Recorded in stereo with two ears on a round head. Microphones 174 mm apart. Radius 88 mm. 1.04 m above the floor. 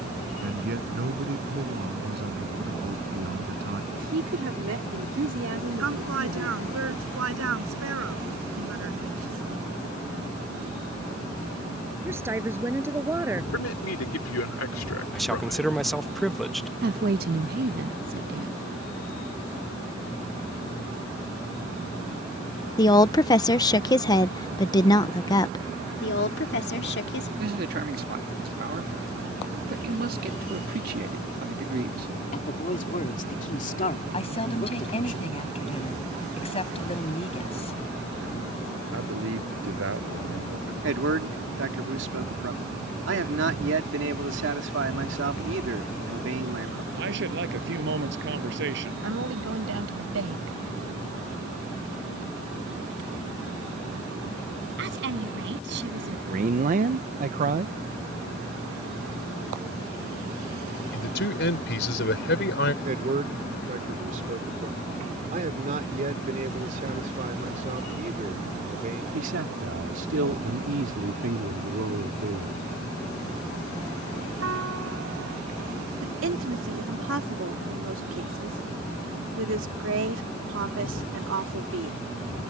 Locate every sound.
0.4 s a man speaking: 60° right (ahead or behind)
3.9 s a woman speaking: 75° right (ahead or behind)
5.8 s a woman speaking: 90° right
12.1 s a woman speaking: 15° right (ahead or behind)
13.5 s a man speaking: 85° left
15.1 s a man speaking: centre (ahead or behind)
16.8 s a woman speaking: 50° right (ahead or behind)
22.8 s a woman speaking: 20° left (ahead or behind)
26.0 s a woman speaking: 65° left (ahead or behind)
27.4 s a man speaking: 50° right (ahead or behind)
32.3 s a man speaking: 45° left (ahead or behind)
34.1 s a woman speaking: 30° left (ahead or behind)
38.9 s a man speaking: 80° right
40.8 s a man speaking: 65° right (ahead or behind)
46.9 s a man speaking: 65° right (ahead or behind)
49.0 s a woman speaking: 85° right
54.8 s a woman speaking: 70° right (ahead or behind)
56.3 s a man speaking: 45° right (ahead or behind)
60.9 s a man speaking: 65° left (ahead or behind)
62.8 s a man speaking: 45° right (ahead or behind)
69.1 s a man speaking: 70° right (ahead or behind)
74.4 s a piano: 80° right
76.0 s a woman speaking: 75° right (ahead or behind)